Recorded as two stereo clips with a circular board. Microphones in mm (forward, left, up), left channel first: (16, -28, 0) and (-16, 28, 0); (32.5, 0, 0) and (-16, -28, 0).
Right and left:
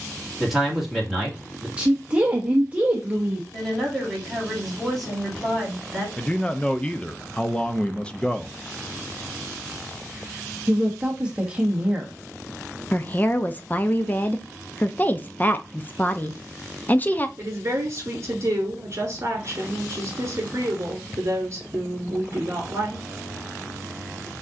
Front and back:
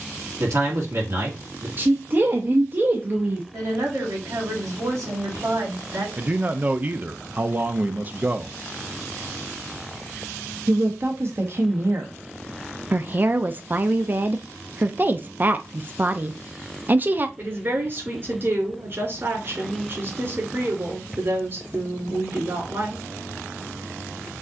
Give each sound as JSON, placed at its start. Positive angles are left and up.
{"t": 0.4, "sound": "a man speaking", "azimuth_deg": -155, "distance_m": 2.0}
{"t": 1.8, "sound": "a woman speaking", "azimuth_deg": -175, "distance_m": 0.8}
{"t": 3.5, "sound": "a woman speaking", "azimuth_deg": -145, "distance_m": 3.0}
{"t": 6.2, "sound": "a man speaking", "azimuth_deg": -125, "distance_m": 0.5}
{"t": 10.7, "sound": "a woman speaking", "azimuth_deg": -170, "distance_m": 1.2}
{"t": 12.9, "sound": "a woman speaking", "azimuth_deg": -115, "distance_m": 0.6}
{"t": 17.4, "sound": "a woman speaking", "azimuth_deg": 165, "distance_m": 2.5}